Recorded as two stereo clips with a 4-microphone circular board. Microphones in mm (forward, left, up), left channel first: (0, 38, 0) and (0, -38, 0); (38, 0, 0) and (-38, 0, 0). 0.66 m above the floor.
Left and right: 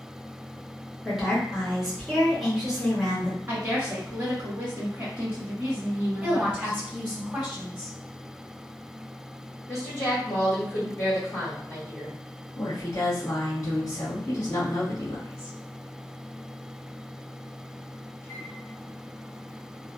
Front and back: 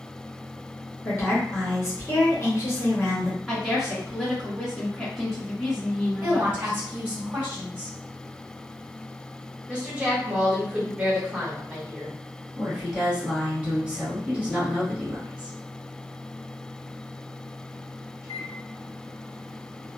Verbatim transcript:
Her dark eyes peered anxiously around them. I dare say political wisdom crept into the reasoning you know. He'll want to ask you some questions. Mister Jack Walden couldn't bear the climate, my dear. Or if he does lie in doing so, he does not know that he lies.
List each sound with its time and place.
1.1 s a woman speaking: 5° right, 1.0 m
3.5 s a woman speaking: 90° right, 0.8 m
6.2 s a woman speaking: 140° right, 1.3 m
9.7 s a woman speaking: 105° left, 1.4 m
12.6 s a woman speaking: 115° left, 1.6 m
18.2 s a microwave: 40° left, 1.4 m